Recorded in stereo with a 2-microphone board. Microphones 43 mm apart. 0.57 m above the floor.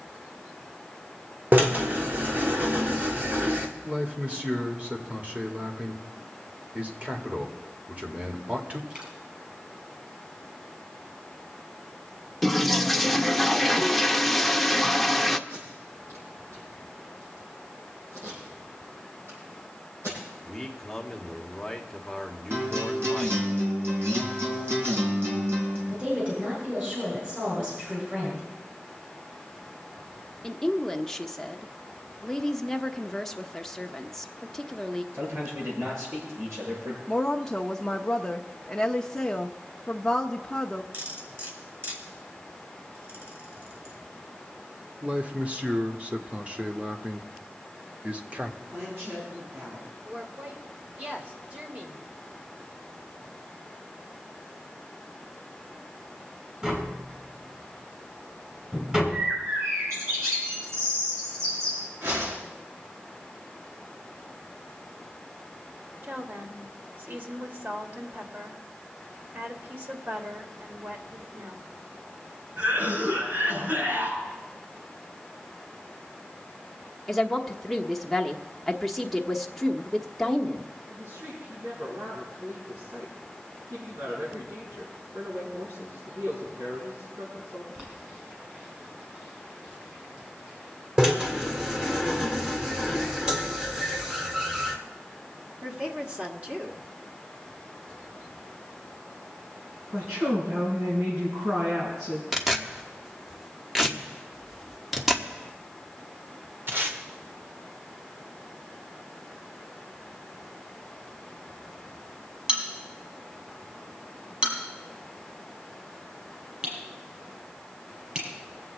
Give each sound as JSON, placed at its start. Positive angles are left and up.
{"t": 1.5, "sound": "a drill", "side_deg": -45, "distance_m": 1.4}
{"t": 3.9, "sound": "a man speaking", "side_deg": -35, "distance_m": 1.9}
{"t": 8.9, "sound": "a dropped coin", "side_deg": -25, "distance_m": 4.0}
{"t": 12.4, "sound": "a toilet flushing", "side_deg": 0, "distance_m": 0.6}
{"t": 15.5, "sound": "tape being pulled", "side_deg": -85, "distance_m": 7.5}
{"t": 20.4, "sound": "a man speaking", "side_deg": 5, "distance_m": 1.3}
{"t": 22.5, "sound": "a guitar", "side_deg": -65, "distance_m": 4.0}
{"t": 25.9, "sound": "a woman speaking", "side_deg": -40, "distance_m": 6.5}
{"t": 30.4, "sound": "a woman speaking", "side_deg": 10, "distance_m": 0.8}
{"t": 35.1, "sound": "a man speaking", "side_deg": -70, "distance_m": 8.0}
{"t": 37.1, "sound": "a woman speaking", "side_deg": 10, "distance_m": 0.7}
{"t": 40.9, "sound": "cutlery clinking", "side_deg": -60, "distance_m": 4.0}
{"t": 45.0, "sound": "a man speaking", "side_deg": -30, "distance_m": 1.2}
{"t": 48.7, "sound": "a woman speaking", "side_deg": -55, "distance_m": 7.0}
{"t": 50.0, "sound": "a woman speaking", "side_deg": -35, "distance_m": 2.5}
{"t": 56.6, "sound": "tapping", "side_deg": -20, "distance_m": 3.5}
{"t": 59.1, "sound": "a bird", "side_deg": -80, "distance_m": 7.5}
{"t": 62.0, "sound": "a whoosh", "side_deg": -70, "distance_m": 4.5}
{"t": 66.0, "sound": "a woman speaking", "side_deg": -45, "distance_m": 1.7}
{"t": 72.6, "sound": "a cough", "side_deg": -55, "distance_m": 6.0}
{"t": 77.1, "sound": "a woman speaking", "side_deg": 0, "distance_m": 1.0}
{"t": 80.9, "sound": "a woman speaking", "side_deg": -75, "distance_m": 6.0}
{"t": 87.7, "sound": "boiling", "side_deg": -30, "distance_m": 5.5}
{"t": 91.0, "sound": "a drill", "side_deg": -20, "distance_m": 2.0}
{"t": 95.6, "sound": "a woman speaking", "side_deg": -35, "distance_m": 1.5}
{"t": 99.9, "sound": "a woman speaking", "side_deg": -80, "distance_m": 4.5}
{"t": 102.3, "sound": "tearing paper", "side_deg": -5, "distance_m": 1.3}
{"t": 106.7, "sound": "tape being pulled", "side_deg": -55, "distance_m": 1.8}
{"t": 112.5, "sound": "a bell", "side_deg": -25, "distance_m": 5.5}